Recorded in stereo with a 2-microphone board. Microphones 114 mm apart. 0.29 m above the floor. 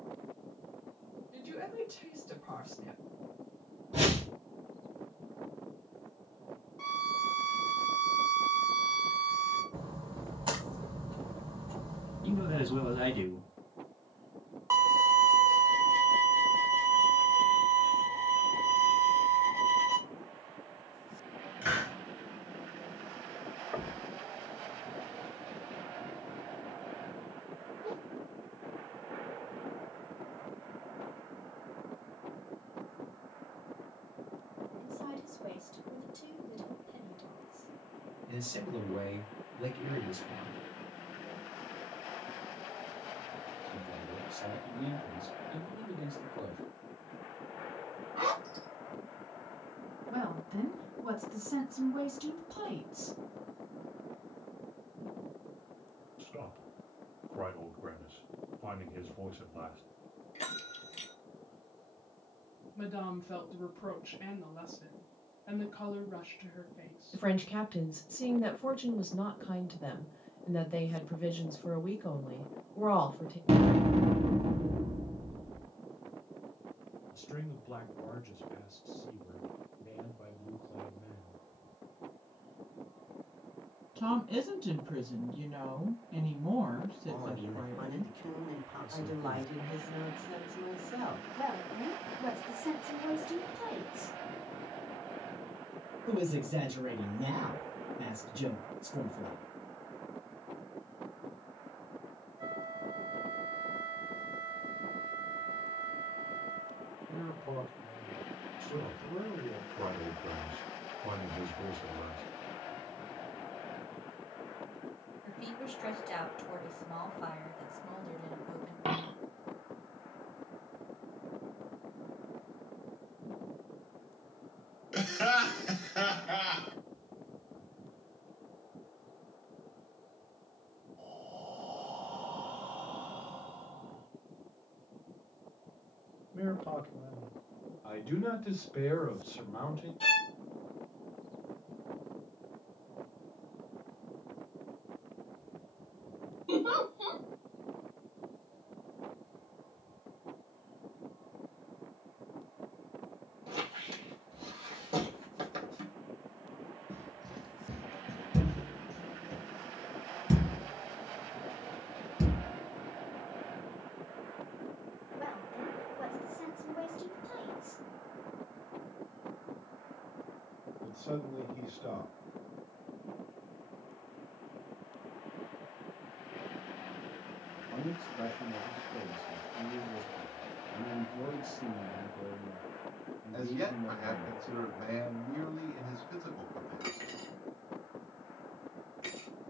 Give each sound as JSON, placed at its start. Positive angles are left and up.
{"t": 1.3, "sound": "a woman speaking", "side_deg": -20, "distance_m": 1.5}
{"t": 3.9, "sound": "a whoosh", "side_deg": -70, "distance_m": 1.8}
{"t": 6.8, "sound": "a violin", "side_deg": 30, "distance_m": 0.9}
{"t": 9.7, "sound": "a splash", "side_deg": -50, "distance_m": 1.5}
{"t": 12.2, "sound": "a man speaking", "side_deg": -55, "distance_m": 2.5}
{"t": 14.7, "sound": "a violin", "side_deg": -25, "distance_m": 0.6}
{"t": 21.6, "sound": "a hiss", "side_deg": -15, "distance_m": 1.4}
{"t": 23.7, "sound": "knocking", "side_deg": -15, "distance_m": 0.7}
{"t": 27.8, "sound": "a whoosh", "side_deg": -50, "distance_m": 1.7}
{"t": 34.8, "sound": "a woman speaking", "side_deg": -35, "distance_m": 1.7}
{"t": 38.3, "sound": "a man speaking", "side_deg": -60, "distance_m": 2.0}
{"t": 43.6, "sound": "a man speaking", "side_deg": -45, "distance_m": 2.0}
{"t": 48.1, "sound": "a zipper", "side_deg": -50, "distance_m": 2.0}
{"t": 50.1, "sound": "a woman speaking", "side_deg": -55, "distance_m": 2.5}
{"t": 56.2, "sound": "a man speaking", "side_deg": -15, "distance_m": 1.1}
{"t": 60.4, "sound": "a bell", "side_deg": 80, "distance_m": 0.5}
{"t": 62.8, "sound": "a woman speaking", "side_deg": 20, "distance_m": 1.8}
{"t": 67.1, "sound": "a woman speaking", "side_deg": 15, "distance_m": 0.9}
{"t": 73.5, "sound": "an explosion", "side_deg": -60, "distance_m": 0.7}
{"t": 77.1, "sound": "a man speaking", "side_deg": 30, "distance_m": 1.3}
{"t": 84.0, "sound": "a woman speaking", "side_deg": -45, "distance_m": 1.9}
{"t": 87.0, "sound": "a man speaking", "side_deg": -40, "distance_m": 2.5}
{"t": 88.9, "sound": "a woman speaking", "side_deg": -45, "distance_m": 2.0}
{"t": 91.4, "sound": "a woman speaking", "side_deg": -10, "distance_m": 1.2}
{"t": 96.1, "sound": "a man speaking", "side_deg": -55, "distance_m": 2.5}
{"t": 102.4, "sound": "a flute", "side_deg": -45, "distance_m": 0.5}
{"t": 107.1, "sound": "a man speaking", "side_deg": -40, "distance_m": 2.5}
{"t": 108.6, "sound": "a man speaking", "side_deg": -55, "distance_m": 2.0}
{"t": 115.2, "sound": "a woman speaking", "side_deg": 5, "distance_m": 1.3}
{"t": 118.8, "sound": "a dropped coin", "side_deg": -70, "distance_m": 0.7}
{"t": 124.9, "sound": "laughter", "side_deg": 5, "distance_m": 1.1}
{"t": 131.0, "sound": "breathing", "side_deg": -15, "distance_m": 0.8}
{"t": 136.3, "sound": "a man speaking", "side_deg": -20, "distance_m": 1.1}
{"t": 137.8, "sound": "a man speaking", "side_deg": 20, "distance_m": 1.6}
{"t": 140.0, "sound": "a violin", "side_deg": 60, "distance_m": 0.7}
{"t": 146.5, "sound": "a giggle", "side_deg": -60, "distance_m": 2.0}
{"t": 153.5, "sound": "a squeak", "side_deg": -55, "distance_m": 1.7}
{"t": 156.9, "sound": "running footsteps", "side_deg": -15, "distance_m": 0.8}
{"t": 158.3, "sound": "a thud", "side_deg": -35, "distance_m": 1.5}
{"t": 165.2, "sound": "a woman speaking", "side_deg": 15, "distance_m": 1.5}
{"t": 170.8, "sound": "a man speaking", "side_deg": -35, "distance_m": 1.7}
{"t": 177.6, "sound": "a man speaking", "side_deg": 30, "distance_m": 1.6}
{"t": 183.3, "sound": "a man speaking", "side_deg": -30, "distance_m": 1.8}
{"t": 186.8, "sound": "cutlery clinking", "side_deg": -45, "distance_m": 0.9}